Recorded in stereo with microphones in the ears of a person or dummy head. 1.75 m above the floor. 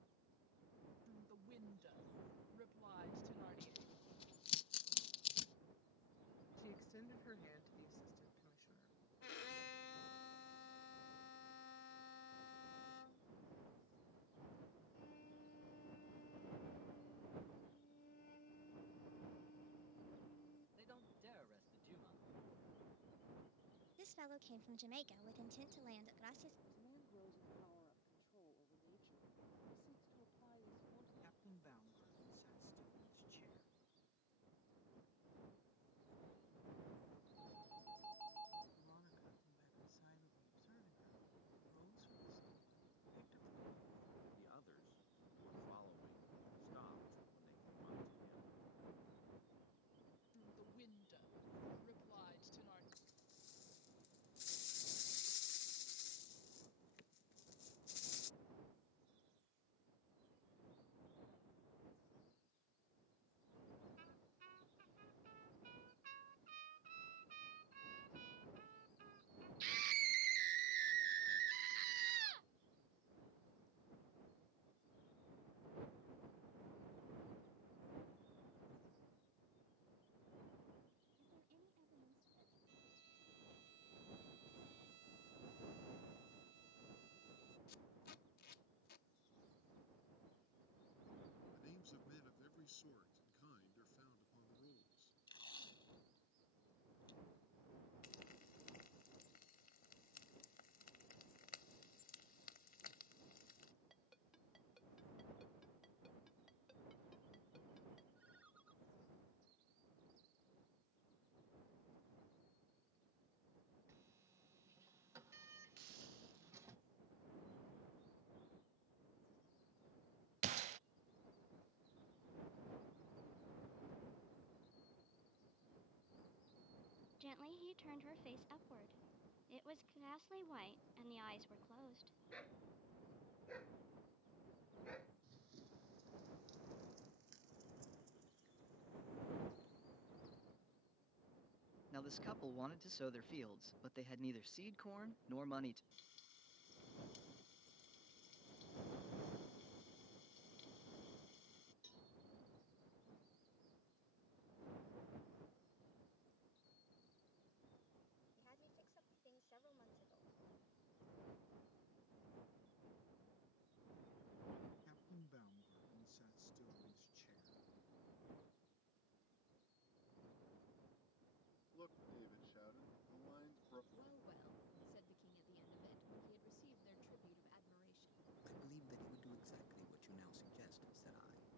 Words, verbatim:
through the window, replied Thénardier. She extended her hand to the assistant commissioner. They don't dare arrest the Dumas. This fellow came from Jamaica with intent to land at Gracias. As man grows with power of control over nature, he seeks to apply his forces. Captain Baumgarten sat still in his chair. Veronica, who had been silently observing her, rose from the sofa, picked up the book. The others, who were following, stopped when they came up to him. Through the window, replied Thénardier. Names of men of every sort and kind are found upon the rolls. Gently he turned her face upward. It was ghastly white, and the eyes were closed. Now this couple wanted to sow their fields, but they had neither seed corn nor money to... Several months ago. Captain Baumgarten sat still in his chair. Look, David shouted. The line's broken. Well, well, said the king at the end of it, when he had received their tribute of admiration. I believe that he would do exactly what you now suggest, said I.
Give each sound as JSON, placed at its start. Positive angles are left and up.
{"t": 1.1, "sound": "a woman speaking", "side_deg": -65}
{"t": 3.6, "sound": "tearing paper", "side_deg": 35}
{"t": 6.6, "sound": "a woman speaking", "side_deg": 15}
{"t": 9.2, "sound": "a violin", "side_deg": 60}
{"t": 14.9, "sound": "a flute", "side_deg": 60}
{"t": 20.8, "sound": "a man speaking", "side_deg": -15}
{"t": 24.0, "sound": "a woman speaking", "side_deg": -40}
{"t": 26.7, "sound": "a woman speaking", "side_deg": 20}
{"t": 31.2, "sound": "a man speaking", "side_deg": 5}
{"t": 37.4, "sound": "a phone ringing", "side_deg": -10}
{"t": 38.8, "sound": "a woman speaking", "side_deg": 85}
{"t": 44.4, "sound": "a man speaking", "side_deg": 85}
{"t": 50.3, "sound": "a woman speaking", "side_deg": 55}
{"t": 52.9, "sound": "a rattle", "side_deg": 60}
{"t": 64.0, "sound": "a trumpet", "side_deg": -45}
{"t": 69.6, "sound": "a scream", "side_deg": -55}
{"t": 81.2, "sound": "a woman speaking", "side_deg": -60}
{"t": 82.7, "sound": "a violin", "side_deg": -70}
{"t": 87.7, "sound": "tape being pulled", "side_deg": 65}
{"t": 91.5, "sound": "a man speaking", "side_deg": 80}
{"t": 95.3, "sound": "tape being pulled", "side_deg": 20}
{"t": 98.0, "sound": "frying", "side_deg": 45}
{"t": 103.9, "sound": "a ringtone", "side_deg": 0}
{"t": 108.2, "sound": "a ringtone", "side_deg": -10}
{"t": 113.9, "sound": "a sliding door", "side_deg": -15}
{"t": 115.8, "sound": "a hiss", "side_deg": -60}
{"t": 120.4, "sound": "a gunshot", "side_deg": -40}
{"t": 127.2, "sound": "a woman speaking", "side_deg": 0}
{"t": 132.3, "sound": "a dog barking", "side_deg": 10}
{"t": 135.2, "sound": "running footsteps", "side_deg": -60}
{"t": 141.9, "sound": "a man speaking", "side_deg": 0}
{"t": 145.9, "sound": "frying", "side_deg": 80}
{"t": 151.8, "sound": "a cowbell", "side_deg": -20}
{"t": 158.4, "sound": "a woman speaking", "side_deg": 20}
{"t": 164.8, "sound": "a man speaking", "side_deg": 80}
{"t": 171.7, "sound": "a man speaking", "side_deg": 20}
{"t": 173.9, "sound": "a woman speaking", "side_deg": 75}
{"t": 178.5, "sound": "a man speaking", "side_deg": 75}